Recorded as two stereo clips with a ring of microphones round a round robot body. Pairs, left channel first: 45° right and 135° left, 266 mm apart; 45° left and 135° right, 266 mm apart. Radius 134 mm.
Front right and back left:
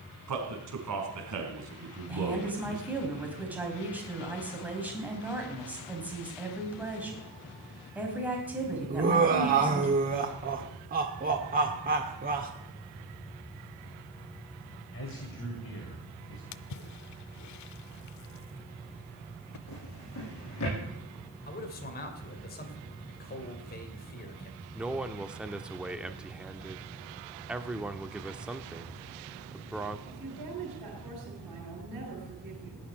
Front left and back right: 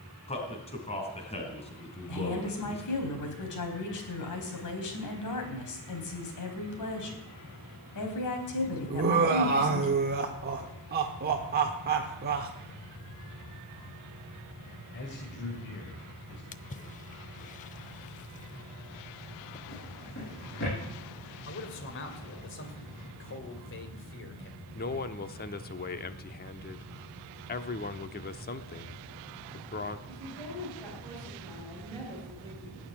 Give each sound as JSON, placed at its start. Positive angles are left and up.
{"t": 0.3, "sound": "a man speaking", "azimuth_deg": 115, "distance_m": 4.0}
{"t": 2.1, "sound": "a woman speaking", "azimuth_deg": 50, "distance_m": 4.0}
{"t": 8.9, "sound": "laughter", "azimuth_deg": -175, "distance_m": 1.1}
{"t": 14.9, "sound": "a man speaking", "azimuth_deg": -5, "distance_m": 2.5}
{"t": 16.5, "sound": "a splash", "azimuth_deg": -20, "distance_m": 0.6}
{"t": 19.7, "sound": "a drawer", "azimuth_deg": -5, "distance_m": 9.5}
{"t": 21.5, "sound": "a man speaking", "azimuth_deg": 5, "distance_m": 2.5}
{"t": 24.7, "sound": "a man speaking", "azimuth_deg": 50, "distance_m": 0.9}
{"t": 30.1, "sound": "a woman speaking", "azimuth_deg": 125, "distance_m": 7.0}